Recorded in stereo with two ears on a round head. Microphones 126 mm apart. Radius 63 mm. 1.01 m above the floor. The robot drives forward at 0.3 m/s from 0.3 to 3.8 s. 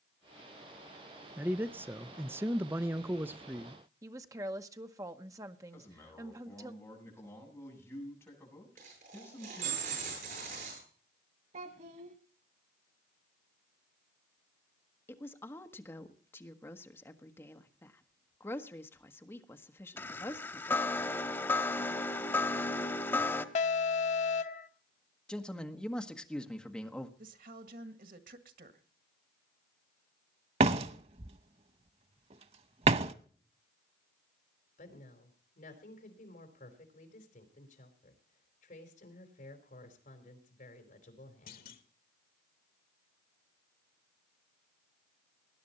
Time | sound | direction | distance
1.4 | a man speaking | 15° right (ahead or behind) | 0.6 m
4.0 | a woman speaking | 25° right (ahead or behind) | 1.0 m
5.7 | a man speaking | 15° left (ahead or behind) | 8 m
8.8 | a dropped coin | 60° right (ahead or behind) | 8.5 m
11.5 | a child speaking | 55° right (ahead or behind) | 0.9 m
15.1 | a woman speaking | 15° left (ahead or behind) | 1.3 m
20.0 | a chime | 15° left (ahead or behind) | 0.8 m
23.6 | an alarm | 50° left (ahead or behind) | 0.7 m
25.3 | a man speaking | 5° left (ahead or behind) | 1.4 m
27.2 | a woman speaking | 65° right (ahead or behind) | 1.8 m
30.6 | a door slam | 45° right (ahead or behind) | 0.7 m
34.8 | a woman speaking | 60° left (ahead or behind) | 4.5 m
41.5 | a clunk | 70° left (ahead or behind) | 1.5 m